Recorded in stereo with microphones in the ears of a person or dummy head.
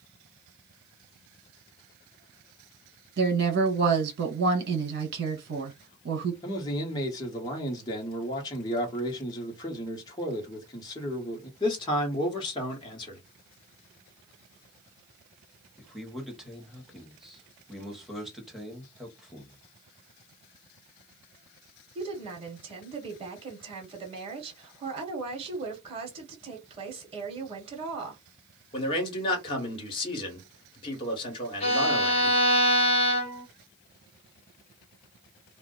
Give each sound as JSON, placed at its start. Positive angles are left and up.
{"t": 3.2, "sound": "a woman speaking", "side_deg": -60, "distance_m": 1.3}
{"t": 6.4, "sound": "a man speaking", "side_deg": 20, "distance_m": 1.2}
{"t": 11.6, "sound": "a man speaking", "side_deg": 25, "distance_m": 1.3}
{"t": 15.8, "sound": "a man speaking", "side_deg": -5, "distance_m": 1.2}
{"t": 21.9, "sound": "a woman speaking", "side_deg": -35, "distance_m": 1.1}
{"t": 28.7, "sound": "a man speaking", "side_deg": 25, "distance_m": 1.4}
{"t": 31.6, "sound": "a violin", "side_deg": 35, "distance_m": 1.1}